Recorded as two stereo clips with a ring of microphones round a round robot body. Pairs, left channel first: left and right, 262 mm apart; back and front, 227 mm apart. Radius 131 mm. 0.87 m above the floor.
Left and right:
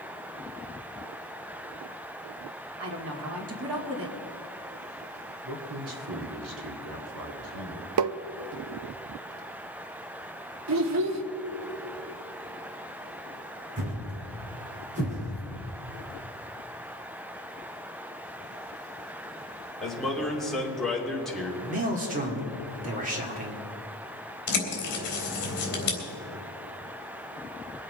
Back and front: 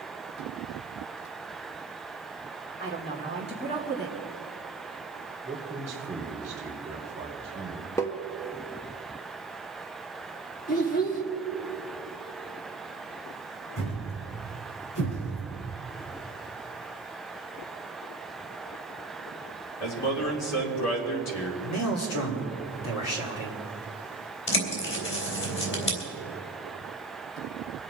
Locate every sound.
2.8 s a woman speaking: 125° right, 2 m
5.4 s a man speaking: 80° right, 2.5 m
8.0 s tapping: 100° right, 0.6 m
10.7 s a child speaking: 120° right, 1.4 m
13.8 s a thud: 155° right, 4.5 m
19.8 s a man speaking: straight behind, 2.5 m
21.6 s a man speaking: 150° right, 2.5 m
24.5 s a bird: 140° left, 3 m